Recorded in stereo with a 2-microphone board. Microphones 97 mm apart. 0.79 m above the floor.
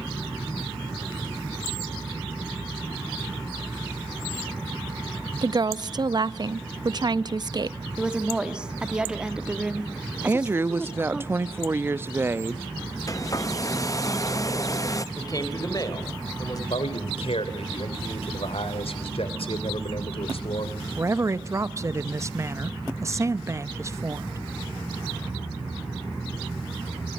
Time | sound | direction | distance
5.4 | a woman speaking | 45° right (ahead or behind) | 0.5 m
8.0 | a woman speaking | 10° right (ahead or behind) | 1.6 m
10.2 | a woman speaking | 20° right (ahead or behind) | 0.7 m
13.1 | a hair dryer | 35° left (ahead or behind) | 0.5 m
15.2 | a man speaking | 40° left (ahead or behind) | 3.5 m
16.7 | a man speaking | 70° left (ahead or behind) | 3 m
21.0 | a man speaking | 30° right (ahead or behind) | 0.9 m